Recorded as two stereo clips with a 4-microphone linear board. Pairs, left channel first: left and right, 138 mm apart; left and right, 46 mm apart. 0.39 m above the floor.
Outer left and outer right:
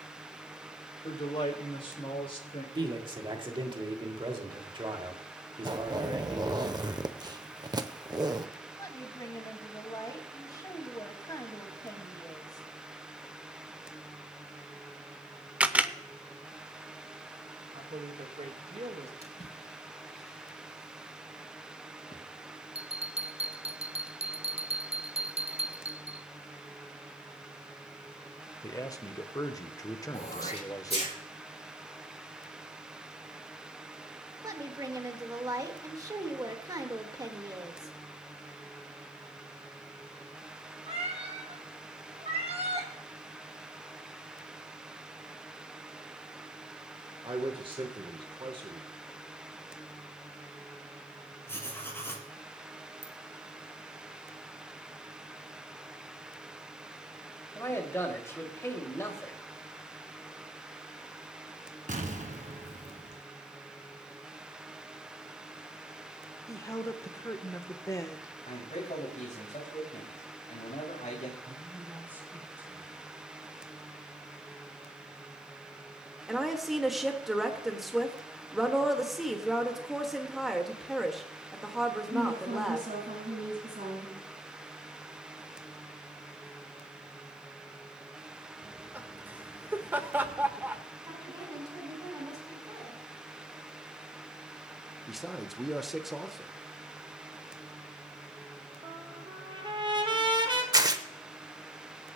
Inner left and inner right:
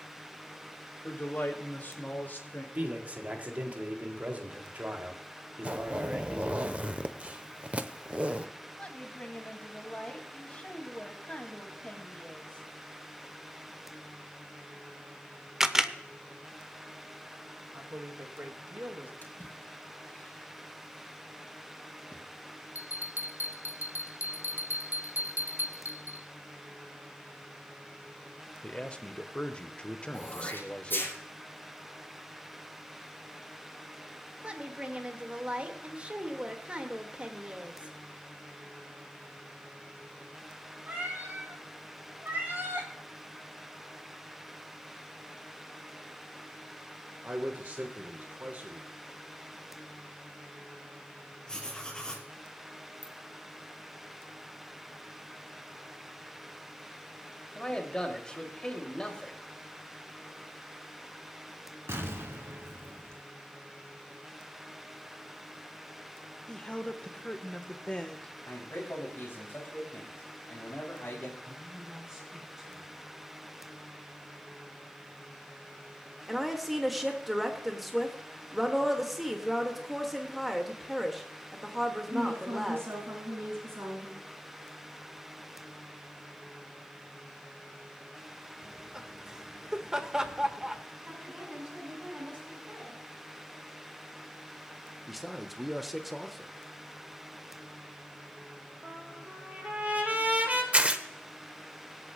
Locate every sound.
1.0 s a man speaking: 40° left (ahead or behind), 4 m
2.8 s a man speaking: 35° right (ahead or behind), 1.7 m
5.7 s a zipper: 30° right (ahead or behind), 0.8 m
8.8 s a woman speaking: 25° left (ahead or behind), 2 m
15.6 s a camera shutter: 10° right (ahead or behind), 0.6 m
17.7 s a woman speaking: 50° right (ahead or behind), 1.7 m
19.2 s a splash: 50° left (ahead or behind), 2.5 m
22.8 s a bell: 50° right (ahead or behind), 0.5 m
28.6 s a man speaking: 25° left (ahead or behind), 1.0 m
30.1 s throat clearing: 50° left (ahead or behind), 4.5 m
34.4 s a woman speaking: 25° right (ahead or behind), 1.3 m
40.9 s a cat meowing: 45° right (ahead or behind), 2 m
47.2 s a man speaking: 35° right (ahead or behind), 1.1 m
51.5 s writing: 15° left (ahead or behind), 2.5 m
53.0 s a ringtone: 35° right (ahead or behind), 2.5 m
57.5 s a man speaking: 20° left (ahead or behind), 1.8 m
61.9 s an explosion: 65° right (ahead or behind), 1.5 m
66.5 s a woman speaking: 25° left (ahead or behind), 0.9 m
68.5 s a man speaking: 60° left (ahead or behind), 2.5 m
71.4 s a man speaking: 15° right (ahead or behind), 4.5 m
76.3 s a woman speaking: centre (ahead or behind), 1.3 m
82.1 s a woman speaking: 55° right (ahead or behind), 6.5 m
88.6 s laughter: 15° right (ahead or behind), 1.1 m
91.0 s a woman speaking: 25° right (ahead or behind), 6 m
95.1 s a man speaking: centre (ahead or behind), 1.0 m
98.8 s a trumpet: 35° right (ahead or behind), 1.6 m
100.7 s tearing paper: 25° right (ahead or behind), 0.8 m